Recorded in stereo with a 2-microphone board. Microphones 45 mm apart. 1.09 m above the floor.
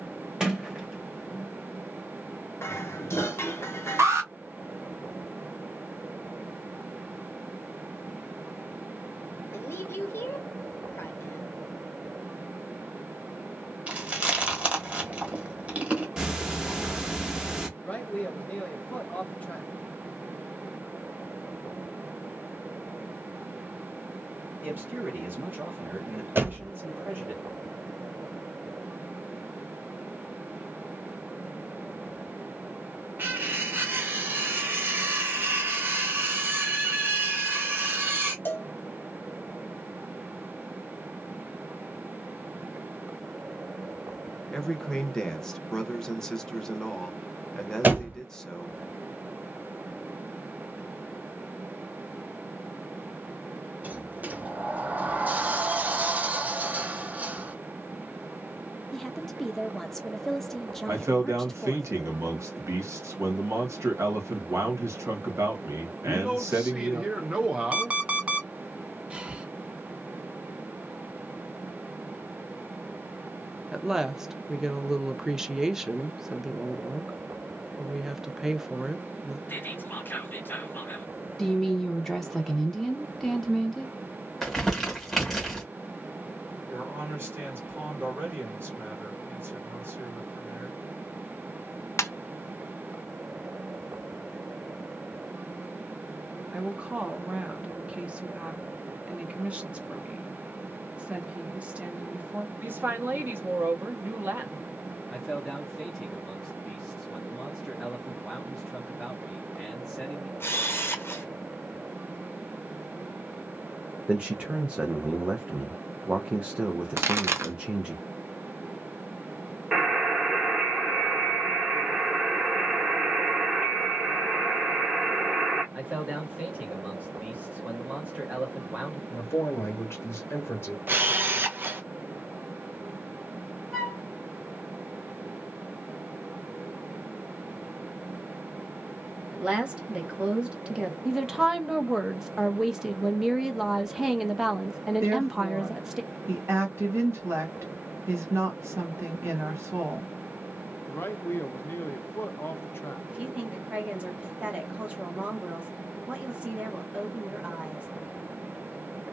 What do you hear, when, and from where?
0.4 s a sliding door: 15° right (ahead or behind), 1.0 m
2.6 s dishes clattering: 65° left (ahead or behind), 0.8 m
4.0 s an alarm: 70° right (ahead or behind), 0.9 m
9.5 s a woman speaking: 60° left (ahead or behind), 0.9 m
13.9 s chewing: 30° right (ahead or behind), 1.2 m
16.2 s ticking: 15° right (ahead or behind), 0.8 m
17.8 s a man speaking: 30° left (ahead or behind), 0.9 m
24.6 s a man speaking: 40° right (ahead or behind), 1.2 m
26.4 s a door slam: 50° right (ahead or behind), 0.6 m
33.2 s cutlery clinking: 45° right (ahead or behind), 1.0 m
38.5 s a cowbell: 45° left (ahead or behind), 0.8 m
44.5 s a man speaking: 15° left (ahead or behind), 0.6 m
47.8 s a door slam: 40° right (ahead or behind), 0.7 m
53.8 s a sliding door: 35° right (ahead or behind), 0.5 m
58.9 s a woman speaking: 5° left (ahead or behind), 0.6 m
60.9 s a man speaking: 85° right, 1.2 m
66.0 s a man speaking: 15° right (ahead or behind), 0.8 m
67.7 s an alarm clock: 30° right (ahead or behind), 0.7 m
69.1 s breathing: 20° right (ahead or behind), 0.6 m
73.7 s a woman speaking: 10° right (ahead or behind), 0.5 m
79.5 s whispering: 45° left (ahead or behind), 0.9 m
81.4 s a woman speaking: 5° left (ahead or behind), 0.6 m
84.4 s crumpling: centre (ahead or behind), 1.3 m
86.7 s a man speaking: 55° right (ahead or behind), 1.5 m
92.0 s a ringtone: 80° left, 0.6 m
96.5 s a woman speaking: 25° right (ahead or behind), 0.7 m
102.6 s a woman speaking: 45° right (ahead or behind), 0.8 m
105.1 s a man speaking: centre (ahead or behind), 0.8 m
110.4 s a camera shutter: 50° left (ahead or behind), 0.8 m
114.1 s a man speaking: 25° right (ahead or behind), 0.5 m
117.0 s a pop: 65° right (ahead or behind), 0.6 m
119.7 s a buzzer: 15° right (ahead or behind), 1.4 m
125.7 s a man speaking: 35° right (ahead or behind), 1.5 m
129.1 s a man speaking: 55° left (ahead or behind), 1.0 m
130.9 s a camera shutter: 45° right (ahead or behind), 0.5 m
133.7 s a flute: 15° right (ahead or behind), 1.4 m
139.3 s a woman speaking: 20° right (ahead or behind), 0.8 m
141.1 s a woman speaking: 10° right (ahead or behind), 0.5 m
145.0 s a woman speaking: 65° right (ahead or behind), 1.5 m
150.9 s a man speaking: 55° left (ahead or behind), 0.6 m
153.1 s a woman speaking: 25° right (ahead or behind), 1.1 m